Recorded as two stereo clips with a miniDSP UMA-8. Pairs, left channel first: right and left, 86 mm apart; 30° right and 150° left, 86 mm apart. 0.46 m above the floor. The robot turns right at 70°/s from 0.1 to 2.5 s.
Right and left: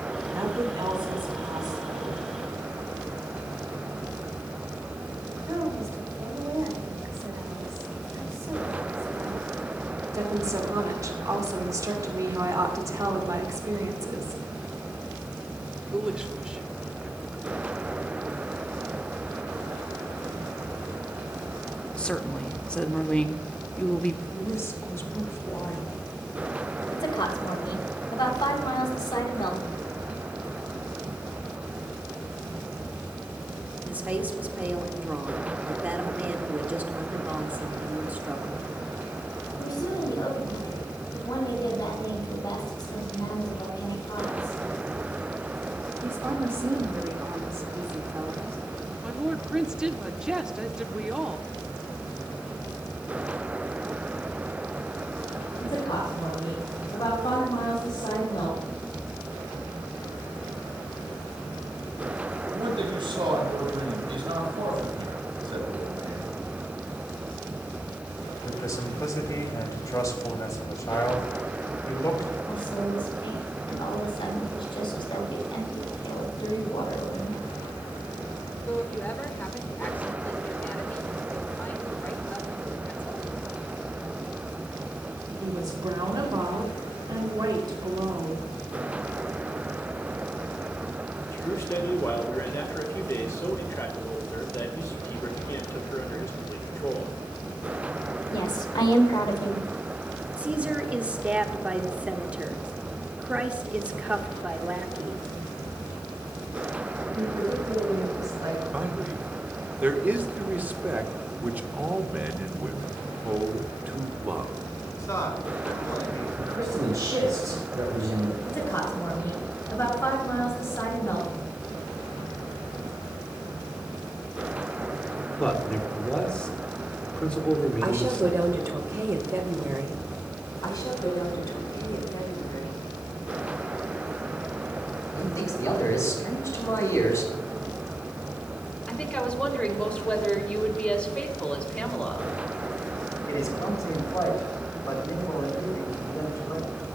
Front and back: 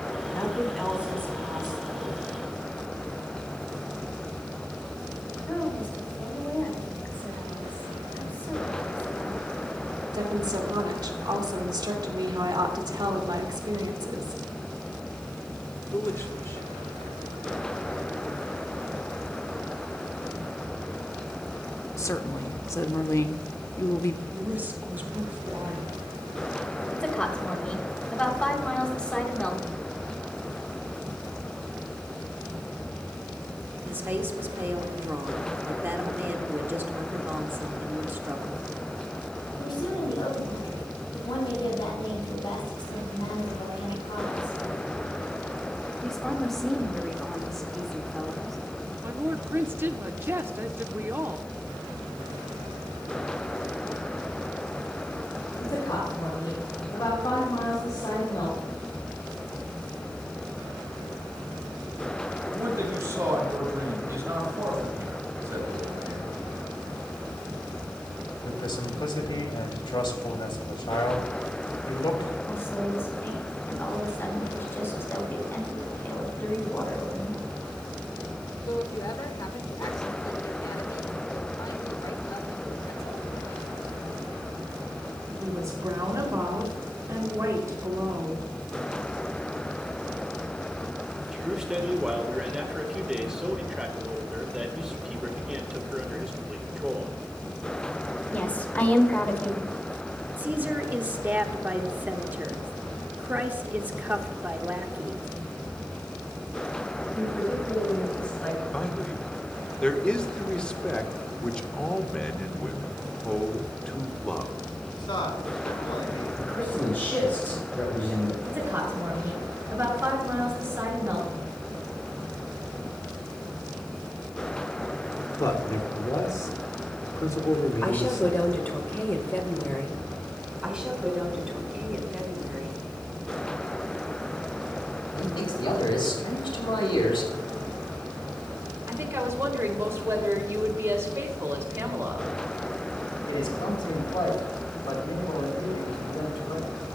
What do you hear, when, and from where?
0.3 s a woman speaking: 25° left, 3.5 m; by 2.2 s 160° left, 3.5 m
5.2 s a woman speaking: 35° left, 4 m
10.1 s a woman speaking: 130° left, 2.5 m
15.9 s a woman speaking: 15° left, 1.1 m
22.0 s a woman speaking: 20° right, 0.9 m
24.3 s a woman speaking: 145° right, 2 m
26.9 s a woman speaking: 105° right, 2.5 m
33.9 s a woman speaking: 130° left, 1.2 m
39.5 s a woman speaking: 55° right, 5.5 m
46.0 s a woman speaking: 55° left, 1.4 m
49.0 s a woman speaking: 160° left, 0.7 m
55.6 s a woman speaking: 70° right, 4 m
62.5 s a man speaking: 95° left, 5 m
68.4 s a man speaking: 45° right, 2.5 m
72.5 s a woman speaking: 90° right, 4.5 m
78.7 s a woman speaking: 30° right, 1.3 m
85.4 s a woman speaking: 110° left, 2 m
91.3 s a man speaking: 130° right, 1.2 m
98.3 s a woman speaking: 95° right, 1.8 m
100.4 s a woman speaking: 130° left, 1.0 m
107.2 s a woman speaking: 45° left, 6 m
108.7 s a man speaking: 40° left, 1.0 m
115.0 s a man speaking: 40° right, 3.5 m
116.4 s a man speaking: 45° left, 6 m
118.4 s a woman speaking: 150° right, 4.5 m
125.4 s a man speaking: 20° right, 1.6 m
127.8 s a woman speaking: 35° left, 1.4 m
130.6 s a woman speaking: 130° right, 4.5 m
135.1 s a man speaking: 40° right, 3.5 m
138.9 s a woman speaking: 165° right, 1.9 m
143.3 s a man speaking: 40° right, 3.5 m